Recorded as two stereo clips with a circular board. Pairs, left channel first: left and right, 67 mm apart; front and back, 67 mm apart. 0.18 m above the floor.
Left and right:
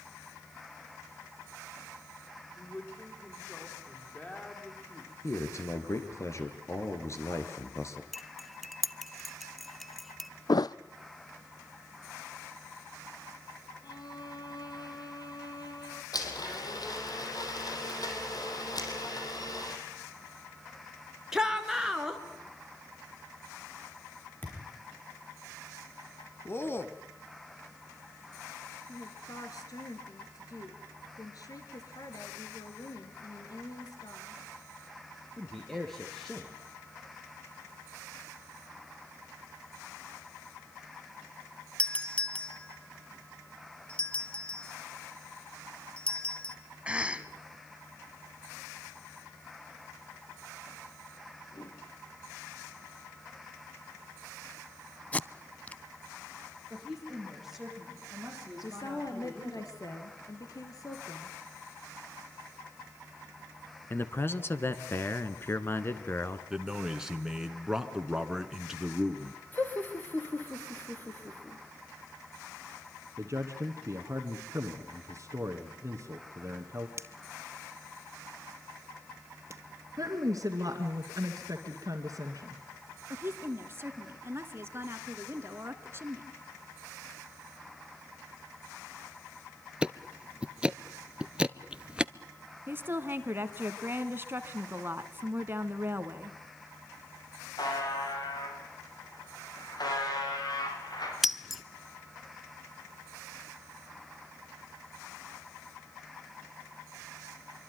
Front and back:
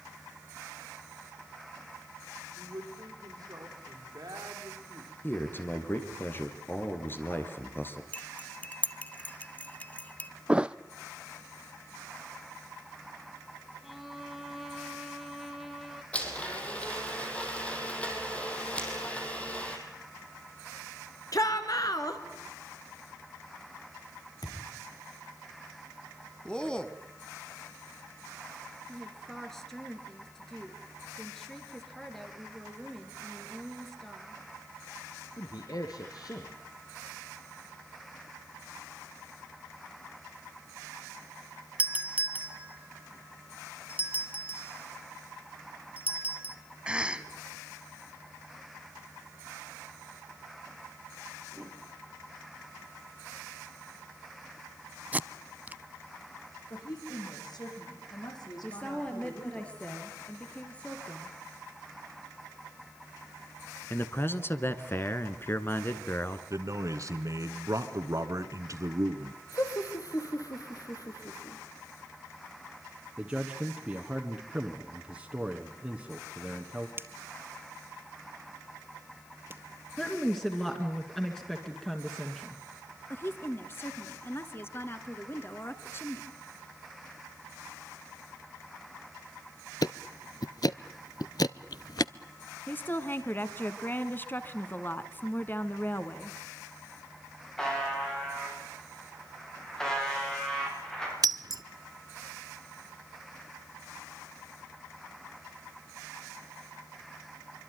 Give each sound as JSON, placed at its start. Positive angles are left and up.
{"t": 2.6, "sound": "a man speaking", "azimuth_deg": 160, "distance_m": 7.0}
{"t": 5.2, "sound": "a man speaking", "azimuth_deg": 55, "distance_m": 4.0}
{"t": 8.1, "sound": "cutlery clinking", "azimuth_deg": 5, "distance_m": 0.8}
{"t": 10.5, "sound": "a thud", "azimuth_deg": 105, "distance_m": 0.6}
{"t": 13.8, "sound": "a violin", "azimuth_deg": 90, "distance_m": 2.5}
{"t": 16.1, "sound": "a blender", "azimuth_deg": 70, "distance_m": 5.0}
{"t": 18.8, "sound": "a finger snap", "azimuth_deg": 70, "distance_m": 6.0}
{"t": 21.3, "sound": "a shout", "azimuth_deg": -10, "distance_m": 3.0}
{"t": 24.4, "sound": "a thud", "azimuth_deg": 25, "distance_m": 6.5}
{"t": 26.4, "sound": "a man speaking", "azimuth_deg": 70, "distance_m": 1.4}
{"t": 28.9, "sound": "a woman speaking", "azimuth_deg": 85, "distance_m": 3.5}
{"t": 35.4, "sound": "a man speaking", "azimuth_deg": 5, "distance_m": 3.0}
{"t": 41.8, "sound": "a doorbell", "azimuth_deg": 140, "distance_m": 1.7}
{"t": 46.9, "sound": "a cough", "azimuth_deg": -130, "distance_m": 1.5}
{"t": 51.5, "sound": "a whoosh", "azimuth_deg": 120, "distance_m": 5.5}
{"t": 55.1, "sound": "tape being pulled", "azimuth_deg": 140, "distance_m": 0.6}
{"t": 56.7, "sound": "a woman speaking", "azimuth_deg": -5, "distance_m": 7.5}
{"t": 58.6, "sound": "a woman speaking", "azimuth_deg": 70, "distance_m": 3.0}
{"t": 63.9, "sound": "a man speaking", "azimuth_deg": 45, "distance_m": 1.7}
{"t": 66.5, "sound": "a man speaking", "azimuth_deg": -170, "distance_m": 1.7}
{"t": 69.5, "sound": "laughter", "azimuth_deg": 30, "distance_m": 4.0}
{"t": 73.2, "sound": "a man speaking", "azimuth_deg": -110, "distance_m": 1.5}
{"t": 77.0, "sound": "a finger snap", "azimuth_deg": -130, "distance_m": 1.9}
{"t": 80.0, "sound": "a woman speaking", "azimuth_deg": -80, "distance_m": 2.0}
{"t": 83.1, "sound": "a woman speaking", "azimuth_deg": -45, "distance_m": 2.0}
{"t": 89.8, "sound": "ticking", "azimuth_deg": -15, "distance_m": 0.6}
{"t": 92.7, "sound": "a woman speaking", "azimuth_deg": -45, "distance_m": 1.5}
{"t": 97.6, "sound": "a buzzer", "azimuth_deg": 80, "distance_m": 9.5}
{"t": 101.2, "sound": "breaking glass", "azimuth_deg": -175, "distance_m": 0.6}